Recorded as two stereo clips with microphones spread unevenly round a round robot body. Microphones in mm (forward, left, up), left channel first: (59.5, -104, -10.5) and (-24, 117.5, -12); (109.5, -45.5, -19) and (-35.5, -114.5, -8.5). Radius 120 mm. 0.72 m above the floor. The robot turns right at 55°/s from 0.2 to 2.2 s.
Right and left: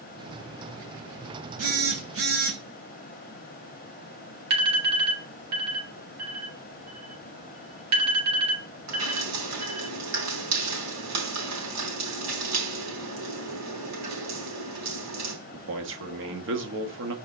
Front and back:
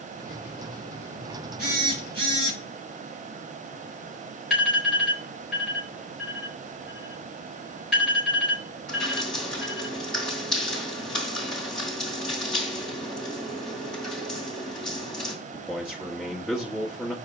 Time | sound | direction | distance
1.6 | a phone buzzing | 120° left | 3.5 m
4.5 | an alarm | 115° left | 2.5 m
8.9 | dripping | 95° left | 3 m
15.5 | a man speaking | 105° left | 1.3 m